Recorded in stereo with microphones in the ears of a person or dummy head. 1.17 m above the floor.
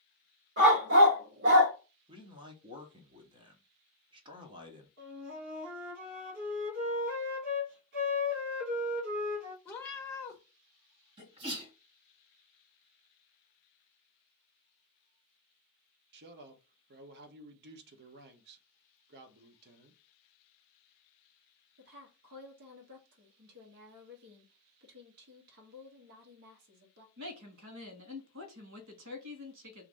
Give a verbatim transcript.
We didn't like working with them. Starlight and... Shut up, or I will have you reduced to the ranks, growled the lieutenant. The path coiled down abruptly into a narrow ravine between two tumbled and knotty masses of black... Make him come in and put him with the turkeys and chickens.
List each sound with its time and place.
0.6 s a dog barking: 50° right (ahead or behind), 0.9 m; by 1.7 s 60° right (ahead or behind), 1.5 m
2.1 s a man speaking: 30° right (ahead or behind), 0.8 m
5.0 s a flute: 60° right (ahead or behind), 0.9 m
9.7 s a cat meowing: 15° left (ahead or behind), 1.1 m
11.2 s a sneeze: 35° right (ahead or behind), 2 m
16.1 s a man speaking: 60° right (ahead or behind), 0.7 m
21.8 s a woman speaking: 60° right (ahead or behind), 1.1 m
27.2 s a woman speaking: 60° right (ahead or behind), 1.1 m